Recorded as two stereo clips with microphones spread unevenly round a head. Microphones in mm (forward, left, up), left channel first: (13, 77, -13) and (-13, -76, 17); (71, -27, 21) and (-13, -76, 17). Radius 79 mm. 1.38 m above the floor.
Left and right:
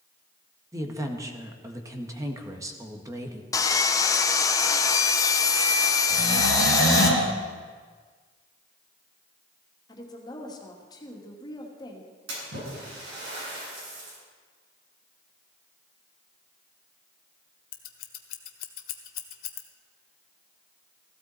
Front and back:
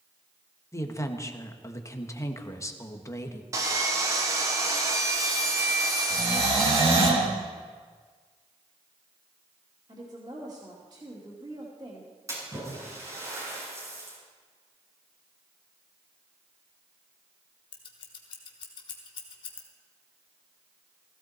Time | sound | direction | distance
0.7 | a woman speaking | 30° right | 1.6 m
3.5 | sawing | 145° left | 1.0 m
6.1 | snoring | 120° right | 5 m
9.9 | a woman speaking | 145° left | 2.5 m
12.3 | a splash | 90° right | 9 m
17.7 | scissors | 55° left | 1.4 m